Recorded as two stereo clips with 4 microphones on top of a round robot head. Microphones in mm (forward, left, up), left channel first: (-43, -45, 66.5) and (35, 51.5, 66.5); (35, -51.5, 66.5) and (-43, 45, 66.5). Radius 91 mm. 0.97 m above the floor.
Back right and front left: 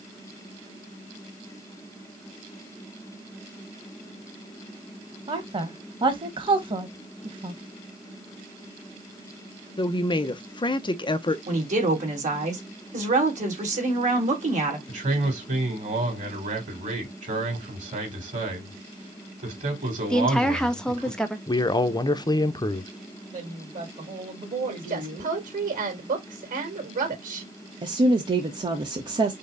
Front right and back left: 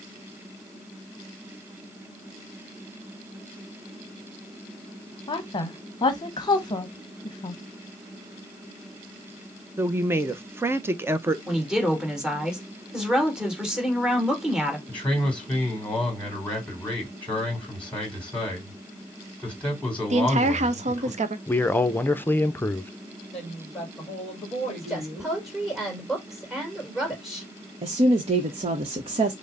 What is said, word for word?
Arthur, wasn't Calthorpe, he thought. Though he made a frantic effort when he did open his eyes, his relatives were sitting around looking at him. The train was swinging along at a rapid rate, jarring from side to side. The step was a the long entire one. Household was governed. We are all wonderfully improved. Then you've got the whole of the boys. Just poetry and books and rubbish. As soon as David saw the success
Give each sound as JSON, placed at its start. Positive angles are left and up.
{"t": 5.3, "sound": "a woman speaking", "azimuth_deg": 5, "distance_m": 1.1}
{"t": 9.8, "sound": "a woman speaking", "azimuth_deg": -165, "distance_m": 0.7}
{"t": 11.5, "sound": "a woman speaking", "azimuth_deg": 45, "distance_m": 2.0}
{"t": 14.9, "sound": "a man speaking", "azimuth_deg": 30, "distance_m": 3.0}
{"t": 20.1, "sound": "a woman speaking", "azimuth_deg": 150, "distance_m": 0.9}
{"t": 21.5, "sound": "a man speaking", "azimuth_deg": -115, "distance_m": 0.7}
{"t": 23.3, "sound": "a woman speaking", "azimuth_deg": 35, "distance_m": 2.0}
{"t": 24.7, "sound": "a woman speaking", "azimuth_deg": 40, "distance_m": 3.0}
{"t": 27.8, "sound": "a woman speaking", "azimuth_deg": 95, "distance_m": 0.9}